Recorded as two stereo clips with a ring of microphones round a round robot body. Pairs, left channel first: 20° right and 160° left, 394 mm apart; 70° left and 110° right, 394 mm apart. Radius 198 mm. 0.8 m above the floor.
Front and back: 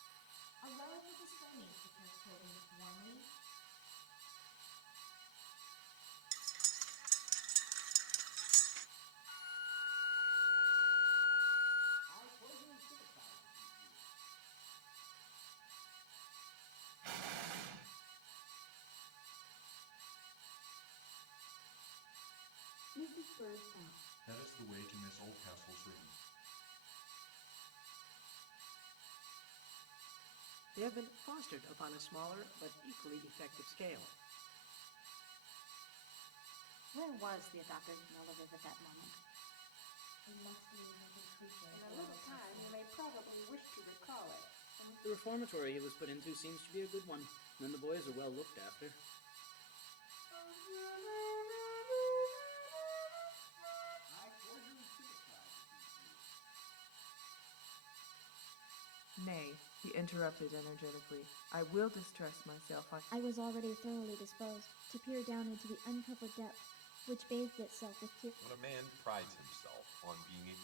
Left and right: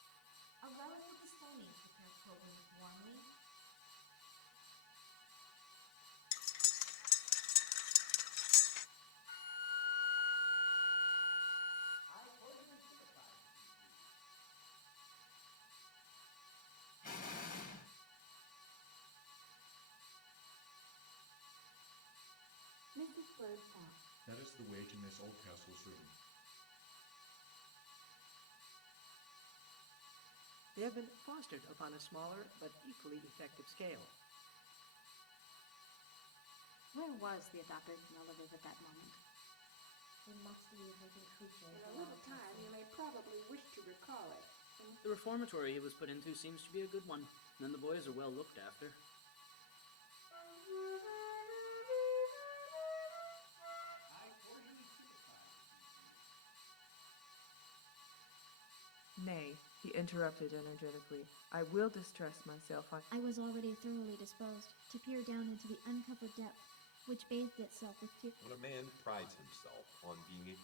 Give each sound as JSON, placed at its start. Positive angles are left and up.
{"t": 0.6, "sound": "a woman speaking", "azimuth_deg": -65, "distance_m": 8.0}
{"t": 6.3, "sound": "cutlery clinking", "azimuth_deg": 95, "distance_m": 0.7}
{"t": 9.3, "sound": "a flute", "azimuth_deg": 25, "distance_m": 3.5}
{"t": 12.1, "sound": "a man speaking", "azimuth_deg": 55, "distance_m": 7.0}
{"t": 17.0, "sound": "an explosion", "azimuth_deg": 135, "distance_m": 3.5}
{"t": 22.9, "sound": "a woman speaking", "azimuth_deg": -80, "distance_m": 3.0}
{"t": 24.3, "sound": "a man speaking", "azimuth_deg": -50, "distance_m": 6.0}
{"t": 30.8, "sound": "a man speaking", "azimuth_deg": -160, "distance_m": 1.4}
{"t": 36.9, "sound": "a woman speaking", "azimuth_deg": 115, "distance_m": 1.7}
{"t": 40.3, "sound": "a woman speaking", "azimuth_deg": -15, "distance_m": 6.5}
{"t": 41.7, "sound": "a woman speaking", "azimuth_deg": -60, "distance_m": 2.0}
{"t": 45.0, "sound": "a man speaking", "azimuth_deg": 35, "distance_m": 1.2}
{"t": 50.3, "sound": "a flute", "azimuth_deg": 60, "distance_m": 9.0}
{"t": 54.1, "sound": "a man speaking", "azimuth_deg": -85, "distance_m": 7.5}
{"t": 59.2, "sound": "a woman speaking", "azimuth_deg": 20, "distance_m": 1.0}
{"t": 63.1, "sound": "a woman speaking", "azimuth_deg": -125, "distance_m": 1.0}
{"t": 68.4, "sound": "a man speaking", "azimuth_deg": 130, "distance_m": 4.0}